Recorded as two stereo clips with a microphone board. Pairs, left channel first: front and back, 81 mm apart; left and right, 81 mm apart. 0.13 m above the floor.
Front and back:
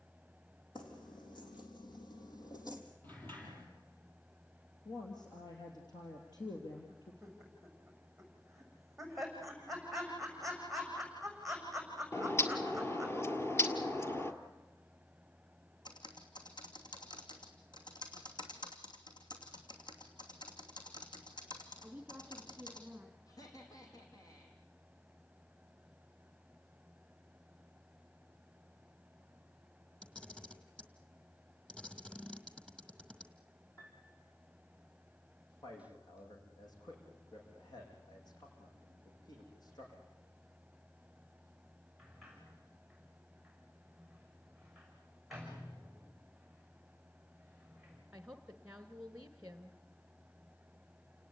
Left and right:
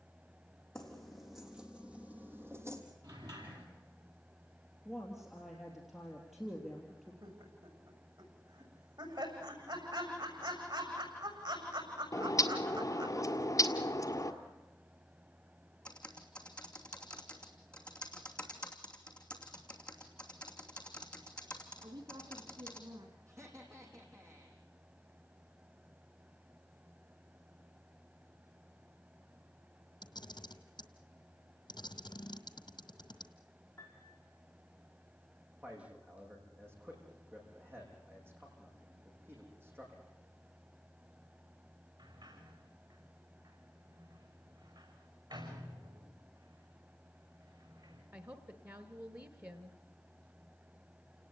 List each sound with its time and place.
0.8 s keys jangling: 10° left, 4.5 m; by 2.8 s 35° right, 3 m
3.0 s a sliding door: 60° right, 5 m
4.8 s a woman speaking: 5° right, 3 m
7.2 s laughter: 90° right, 6.5 m
12.1 s a bird: 50° left, 1.7 m
15.8 s typing on a keyboard: 15° left, 2.5 m
21.8 s a woman speaking: 105° right, 4.5 m
23.3 s laughter: 35° right, 6 m
30.0 s a camera shutter: 80° left, 1.6 m
33.8 s a piano: 35° left, 5 m
35.6 s a man speaking: 25° right, 8 m
42.0 s a sliding door: 90° right, 6.5 m
48.1 s a woman speaking: 110° right, 1.3 m